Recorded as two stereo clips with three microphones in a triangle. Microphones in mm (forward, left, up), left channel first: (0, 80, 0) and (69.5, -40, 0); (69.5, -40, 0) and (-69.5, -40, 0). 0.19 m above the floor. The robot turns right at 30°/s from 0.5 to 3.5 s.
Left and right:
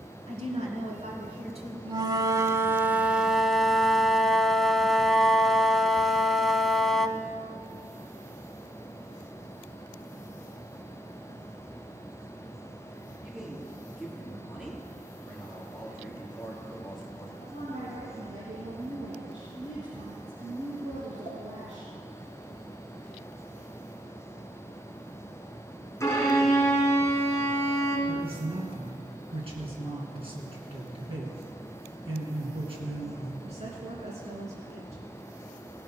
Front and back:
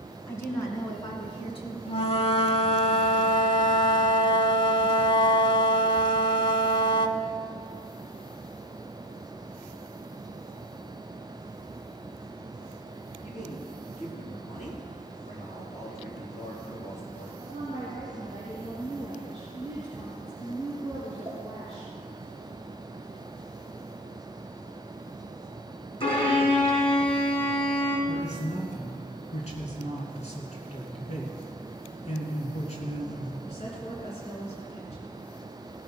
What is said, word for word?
I do not know if I were here to You mean give me money? No, I'll drink and pour it off. Come on, I recognize a new language, new tongues, and new worlds of flesh. There is nothing which is not the subject of debate, and in which such work as those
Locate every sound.
0.3 s a woman speaking: 70° right, 2.5 m; by 1.8 s 30° right, 2.5 m
1.9 s a flute: 20° right, 0.7 m; by 7.1 s 30° left, 0.7 m
13.2 s a man speaking: 25° left, 4 m
17.4 s a woman speaking: 30° right, 3.5 m
21.2 s a pop: 70° right, 2 m
26.0 s a violin: 50° left, 3.5 m
28.1 s a man speaking: 20° right, 3 m
33.4 s a woman speaking: 30° right, 2.5 m